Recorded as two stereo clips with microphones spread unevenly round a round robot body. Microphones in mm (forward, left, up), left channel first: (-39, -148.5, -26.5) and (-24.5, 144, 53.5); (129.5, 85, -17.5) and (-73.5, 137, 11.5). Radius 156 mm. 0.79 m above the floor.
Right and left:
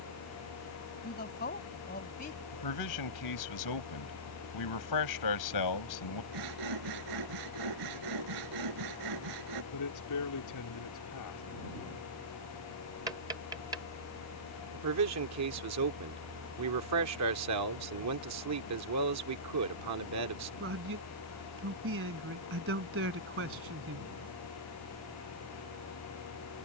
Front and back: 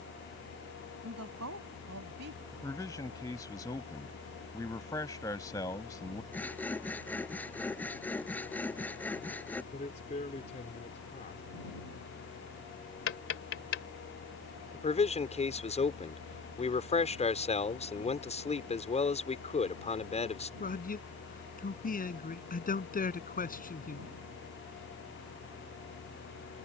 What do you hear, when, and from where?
1.0 s a woman speaking: 150° right; by 2.4 s 155° right
2.5 s a man speaking: 95° right
6.3 s sawing: 70° left
9.7 s a man speaking: 80° right
13.1 s tapping: 10° left
14.7 s a man speaking: 45° left
20.6 s a man speaking: 35° left